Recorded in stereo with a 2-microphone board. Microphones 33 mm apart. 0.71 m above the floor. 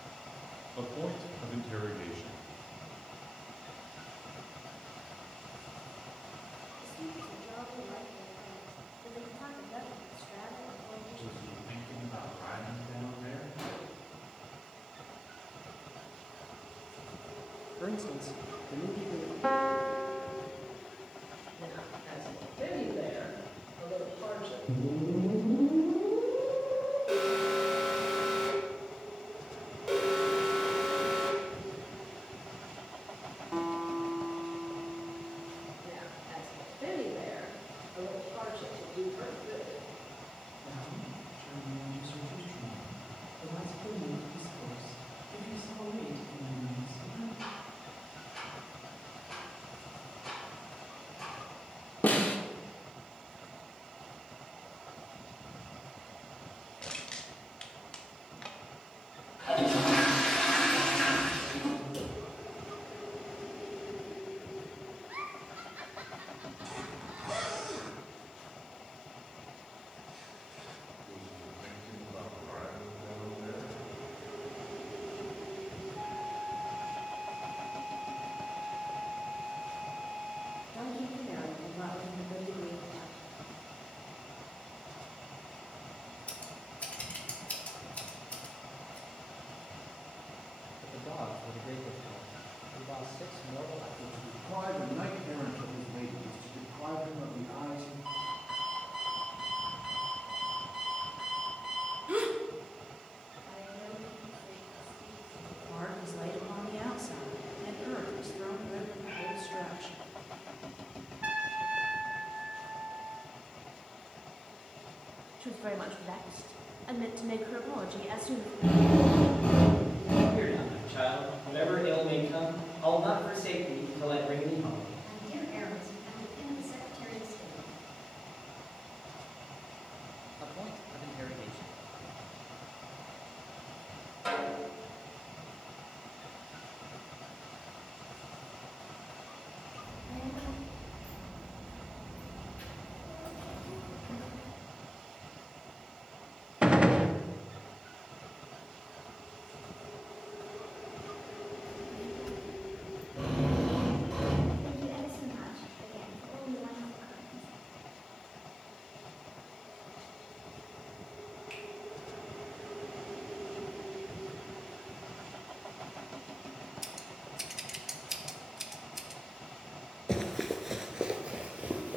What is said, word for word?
A point of interrogation. The students enjoyably like their friends, so they can talk about nothing but Strata and Polish. Was you thinking about riding down there? For instance, the movie that... Now, as a penny there, a little hardship. Deprive a knight errant of his lady is to deprive him of the eyes. Art was laid upon the outside, and earth was thrown over the whole structure. She was very much vexed, and meant to make her apology as soon as... Fear not, my child. Whatever ill may come, I will not forsake thee till I bring thee home. My dear Arons, I'm within the Secretary of State. A point of interrogation.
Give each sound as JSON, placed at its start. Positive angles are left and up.
{"t": 0.8, "sound": "a man speaking", "side_deg": 5, "distance_m": 0.9}
{"t": 6.8, "sound": "a woman speaking", "side_deg": 30, "distance_m": 1.3}
{"t": 11.2, "sound": "a man speaking", "side_deg": 65, "distance_m": 2.5}
{"t": 13.6, "sound": "an explosion", "side_deg": 0, "distance_m": 1.5}
{"t": 17.8, "sound": "a man speaking", "side_deg": 15, "distance_m": 0.7}
{"t": 19.4, "sound": "a piano", "side_deg": 10, "distance_m": 0.5}
{"t": 21.6, "sound": "a woman speaking", "side_deg": 40, "distance_m": 3.0}
{"t": 24.7, "sound": "a whoosh", "side_deg": 75, "distance_m": 3.0}
{"t": 27.1, "sound": "an alarm", "side_deg": 0, "distance_m": 1.5}
{"t": 33.5, "sound": "a guitar", "side_deg": -20, "distance_m": 0.8}
{"t": 35.8, "sound": "a woman speaking", "side_deg": -60, "distance_m": 2.0}
{"t": 40.6, "sound": "a woman speaking", "side_deg": 70, "distance_m": 3.5}
{"t": 47.4, "sound": "ticking", "side_deg": 15, "distance_m": 3.5}
{"t": 52.0, "sound": "a snare drum", "side_deg": 70, "distance_m": 0.9}
{"t": 56.8, "sound": "crushing", "side_deg": 25, "distance_m": 0.8}
{"t": 59.4, "sound": "a toilet flushing", "side_deg": 25, "distance_m": 2.0}
{"t": 61.9, "sound": "a drawer", "side_deg": -10, "distance_m": 2.5}
{"t": 65.1, "sound": "a giggle", "side_deg": -65, "distance_m": 1.0}
{"t": 66.6, "sound": "a zipper", "side_deg": 0, "distance_m": 1.4}
{"t": 71.0, "sound": "a man speaking", "side_deg": -10, "distance_m": 3.5}
{"t": 75.9, "sound": "a flute", "side_deg": -25, "distance_m": 2.5}
{"t": 80.7, "sound": "a woman speaking", "side_deg": 55, "distance_m": 1.3}
{"t": 86.3, "sound": "scissors", "side_deg": 50, "distance_m": 1.0}
{"t": 90.8, "sound": "a man speaking", "side_deg": 35, "distance_m": 0.8}
{"t": 94.0, "sound": "a man speaking", "side_deg": -75, "distance_m": 3.0}
{"t": 98.0, "sound": "an alarm clock", "side_deg": -15, "distance_m": 3.5}
{"t": 102.1, "sound": "a gasp", "side_deg": -60, "distance_m": 1.2}
{"t": 103.5, "sound": "a woman speaking", "side_deg": -55, "distance_m": 1.5}
{"t": 105.7, "sound": "a woman speaking", "side_deg": 5, "distance_m": 1.4}
{"t": 109.0, "sound": "a cat meowing", "side_deg": 60, "distance_m": 4.0}
{"t": 111.2, "sound": "a trumpet", "side_deg": -45, "distance_m": 0.7}
{"t": 115.4, "sound": "a woman speaking", "side_deg": -45, "distance_m": 0.8}
{"t": 118.6, "sound": "a drill", "side_deg": 50, "distance_m": 2.0}
{"t": 120.3, "sound": "a man speaking", "side_deg": 65, "distance_m": 3.0}
{"t": 125.0, "sound": "a woman speaking", "side_deg": -5, "distance_m": 3.5}
{"t": 130.4, "sound": "a man speaking", "side_deg": -15, "distance_m": 0.9}
{"t": 134.2, "sound": "a snare drum", "side_deg": 0, "distance_m": 3.5}
{"t": 139.8, "sound": "a child speaking", "side_deg": 75, "distance_m": 4.0}
{"t": 146.6, "sound": "a gunshot", "side_deg": -40, "distance_m": 0.6}
{"t": 151.7, "sound": "a child speaking", "side_deg": -10, "distance_m": 0.7}
{"t": 153.2, "sound": "a drill", "side_deg": 5, "distance_m": 3.5}
{"t": 154.6, "sound": "a woman speaking", "side_deg": -60, "distance_m": 3.0}
{"t": 161.5, "sound": "a finger snap", "side_deg": -10, "distance_m": 3.0}
{"t": 166.8, "sound": "scissors", "side_deg": -15, "distance_m": 0.7}
{"t": 170.1, "sound": "running footsteps", "side_deg": 30, "distance_m": 0.7}